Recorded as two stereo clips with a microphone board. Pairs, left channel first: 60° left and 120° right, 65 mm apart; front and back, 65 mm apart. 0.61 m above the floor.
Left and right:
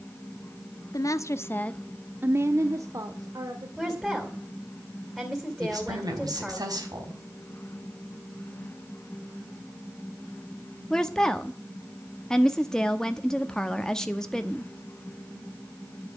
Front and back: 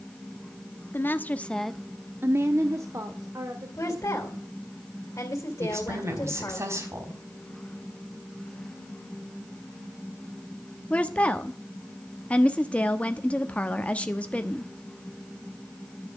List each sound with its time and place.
0.9 s a woman speaking: 50° left, 1.1 m; by 4.0 s 140° right, 2.5 m
3.8 s a woman speaking: 40° right, 3 m
5.6 s a woman speaking: 135° right, 4.5 m
10.9 s a woman speaking: 5° right, 1.0 m